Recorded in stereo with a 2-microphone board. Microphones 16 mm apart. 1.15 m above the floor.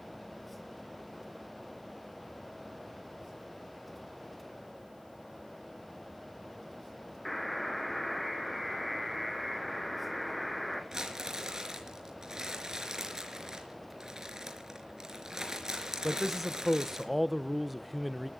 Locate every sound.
7.2 s a buzzer: 5° left (ahead or behind), 2 m
10.9 s crumpling: 35° right (ahead or behind), 4 m
16.0 s a man speaking: 5° right (ahead or behind), 0.6 m